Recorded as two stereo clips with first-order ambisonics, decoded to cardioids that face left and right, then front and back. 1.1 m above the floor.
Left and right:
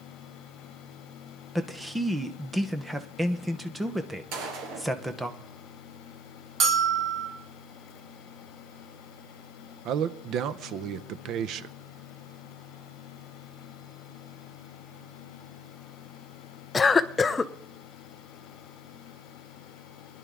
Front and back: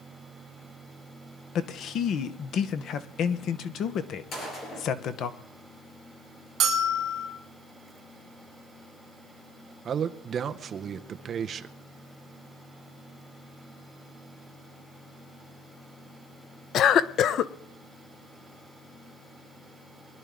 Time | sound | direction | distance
1.6 | a man speaking | 10° right | 0.7 m
4.3 | a gunshot | 60° right | 3.5 m
6.6 | a bell | 140° right | 2.0 m
9.8 | a man speaking | 125° right | 0.6 m
16.7 | a cough | 25° left | 0.5 m